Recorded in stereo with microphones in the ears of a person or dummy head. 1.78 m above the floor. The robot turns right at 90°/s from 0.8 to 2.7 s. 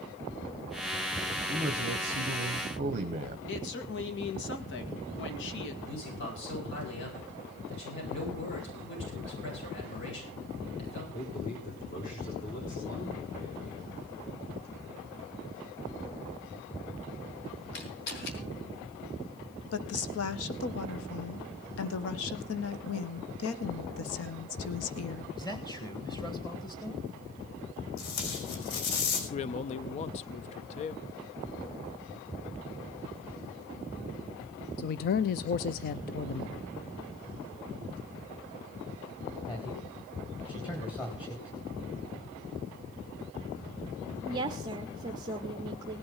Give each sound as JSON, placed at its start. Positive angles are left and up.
{"t": 1.5, "sound": "a man speaking", "azimuth_deg": -165, "distance_m": 0.9}
{"t": 3.5, "sound": "a woman speaking", "side_deg": 70, "distance_m": 2.0}
{"t": 5.8, "sound": "a man speaking", "side_deg": 70, "distance_m": 9.5}
{"t": 11.1, "sound": "a man speaking", "side_deg": 50, "distance_m": 4.5}
{"t": 17.7, "sound": "a camera shutter", "side_deg": 60, "distance_m": 4.0}
{"t": 19.7, "sound": "a woman speaking", "side_deg": 80, "distance_m": 1.6}
{"t": 25.3, "sound": "a man speaking", "side_deg": 20, "distance_m": 1.7}
{"t": 28.0, "sound": "tape being pulled", "side_deg": 55, "distance_m": 4.0}
{"t": 29.3, "sound": "a man speaking", "side_deg": 40, "distance_m": 0.5}
{"t": 34.8, "sound": "a man speaking", "side_deg": 45, "distance_m": 0.5}
{"t": 39.5, "sound": "a man speaking", "side_deg": 25, "distance_m": 3.0}
{"t": 44.2, "sound": "a woman speaking", "side_deg": -25, "distance_m": 0.9}